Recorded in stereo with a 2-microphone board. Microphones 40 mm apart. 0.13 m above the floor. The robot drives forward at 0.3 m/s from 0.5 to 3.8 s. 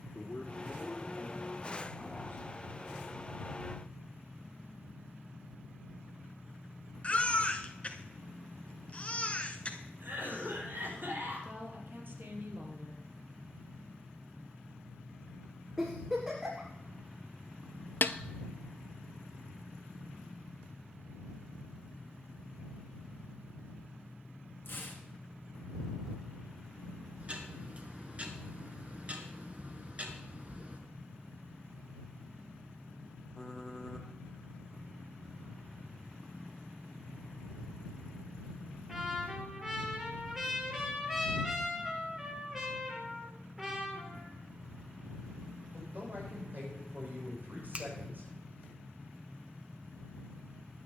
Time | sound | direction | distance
0.1 | a man speaking | 35° left (ahead or behind) | 4 m
7.0 | a baby crying | 30° left (ahead or behind) | 1.1 m
10.0 | a cough | 60° right (ahead or behind) | 5 m
11.4 | a woman speaking | 65° right (ahead or behind) | 2.5 m
15.8 | a giggle | 20° right (ahead or behind) | 8 m
18.0 | a snare drum | 55° left (ahead or behind) | 0.6 m
24.6 | tearing paper | 65° left (ahead or behind) | 2.5 m
27.2 | ticking | 35° right (ahead or behind) | 1.6 m
33.4 | typing on a keyboard | 10° left (ahead or behind) | 1.9 m
38.9 | a trumpet | 15° right (ahead or behind) | 2.5 m
45.7 | a man speaking | 50° right (ahead or behind) | 7.5 m
47.7 | a finger snap | 30° right (ahead or behind) | 1.1 m